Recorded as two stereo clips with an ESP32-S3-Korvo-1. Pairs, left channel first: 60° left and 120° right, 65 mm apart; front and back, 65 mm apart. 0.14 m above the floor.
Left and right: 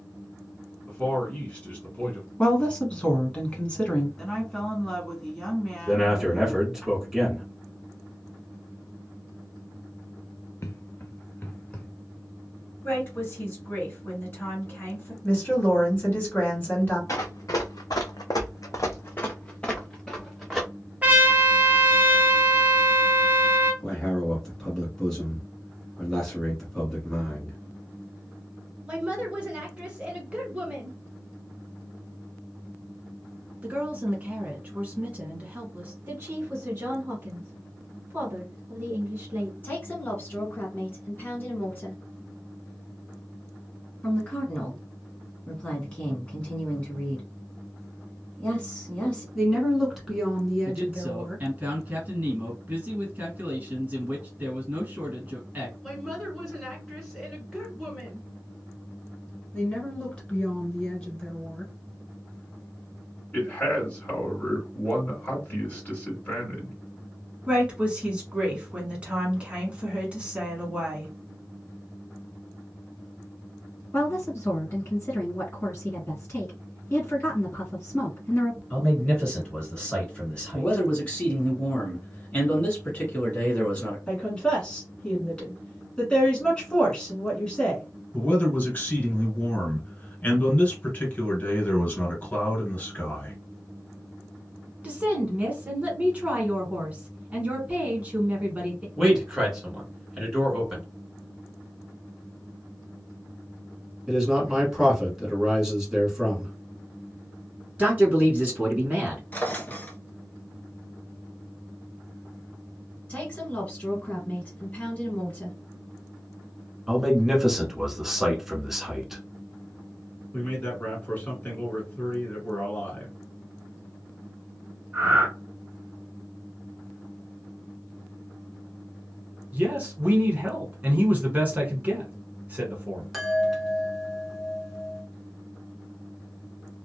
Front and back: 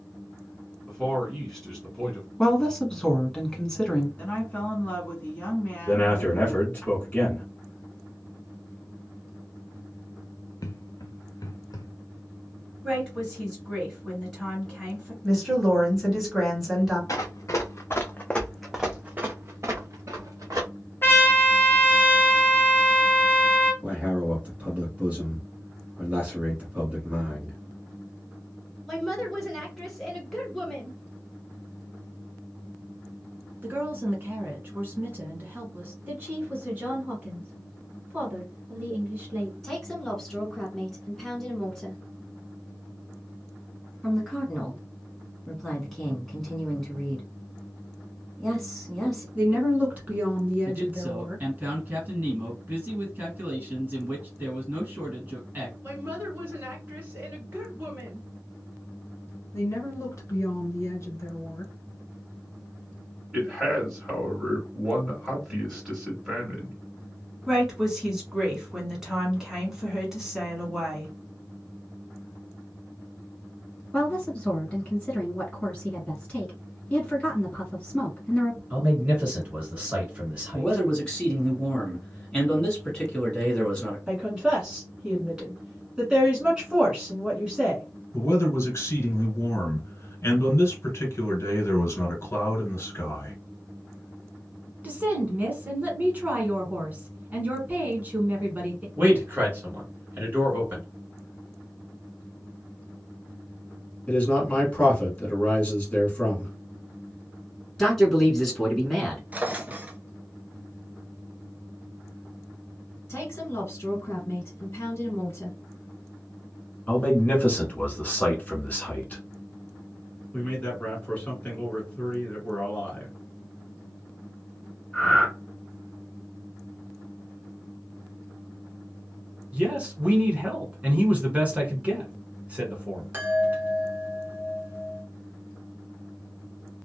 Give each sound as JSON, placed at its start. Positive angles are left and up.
{"t": 0.9, "sound": "a man speaking", "azimuth_deg": 75, "distance_m": 1.2}
{"t": 2.4, "sound": "a woman speaking", "azimuth_deg": 65, "distance_m": 1.0}
{"t": 4.2, "sound": "a woman speaking", "azimuth_deg": -5, "distance_m": 1.0}
{"t": 5.9, "sound": "a man speaking", "azimuth_deg": -40, "distance_m": 1.3}
{"t": 10.6, "sound": "footsteps", "azimuth_deg": 20, "distance_m": 0.6}
{"t": 12.8, "sound": "a woman speaking", "azimuth_deg": 95, "distance_m": 1.9}
{"t": 15.2, "sound": "a woman speaking", "azimuth_deg": 100, "distance_m": 1.9}
{"t": 17.1, "sound": "running footsteps", "azimuth_deg": 30, "distance_m": 0.9}
{"t": 21.0, "sound": "a trumpet", "azimuth_deg": -55, "distance_m": 0.7}
{"t": 23.8, "sound": "a man speaking", "azimuth_deg": 135, "distance_m": 1.1}
{"t": 28.9, "sound": "a woman speaking", "azimuth_deg": -85, "distance_m": 1.4}
{"t": 33.6, "sound": "a woman speaking", "azimuth_deg": -165, "distance_m": 1.2}
{"t": 36.1, "sound": "a woman speaking", "azimuth_deg": -140, "distance_m": 1.2}
{"t": 39.6, "sound": "a woman speaking", "azimuth_deg": 85, "distance_m": 1.3}
{"t": 44.0, "sound": "a woman speaking", "azimuth_deg": 80, "distance_m": 1.0}
{"t": 49.4, "sound": "a woman speaking", "azimuth_deg": 155, "distance_m": 1.2}
{"t": 50.6, "sound": "a man speaking", "azimuth_deg": -155, "distance_m": 1.5}
{"t": 55.8, "sound": "a woman speaking", "azimuth_deg": 145, "distance_m": 1.9}
{"t": 59.5, "sound": "a woman speaking", "azimuth_deg": -10, "distance_m": 1.4}
{"t": 63.3, "sound": "a man speaking", "azimuth_deg": 100, "distance_m": 1.9}
{"t": 67.5, "sound": "a woman speaking", "azimuth_deg": -115, "distance_m": 1.1}
{"t": 73.9, "sound": "a woman speaking", "azimuth_deg": 80, "distance_m": 1.5}
{"t": 78.7, "sound": "a man speaking", "azimuth_deg": 125, "distance_m": 2.0}
{"t": 80.5, "sound": "a man speaking", "azimuth_deg": 60, "distance_m": 1.1}
{"t": 84.1, "sound": "a woman speaking", "azimuth_deg": 120, "distance_m": 1.2}
{"t": 88.1, "sound": "a man speaking", "azimuth_deg": 5, "distance_m": 1.4}
{"t": 94.8, "sound": "a woman speaking", "azimuth_deg": -160, "distance_m": 1.1}
{"t": 99.0, "sound": "a man speaking", "azimuth_deg": 160, "distance_m": 1.6}
{"t": 104.1, "sound": "a man speaking", "azimuth_deg": -45, "distance_m": 1.4}
{"t": 107.8, "sound": "a man speaking", "azimuth_deg": -85, "distance_m": 1.7}
{"t": 109.3, "sound": "a drawer", "azimuth_deg": 120, "distance_m": 0.6}
{"t": 113.1, "sound": "a woman speaking", "azimuth_deg": 10, "distance_m": 1.6}
{"t": 116.9, "sound": "a man speaking", "azimuth_deg": -40, "distance_m": 1.2}
{"t": 120.3, "sound": "a man speaking", "azimuth_deg": 40, "distance_m": 1.2}
{"t": 124.9, "sound": "breathing", "azimuth_deg": -90, "distance_m": 1.7}
{"t": 129.5, "sound": "a man speaking", "azimuth_deg": -140, "distance_m": 1.2}
{"t": 133.1, "sound": "a chime", "azimuth_deg": 160, "distance_m": 1.0}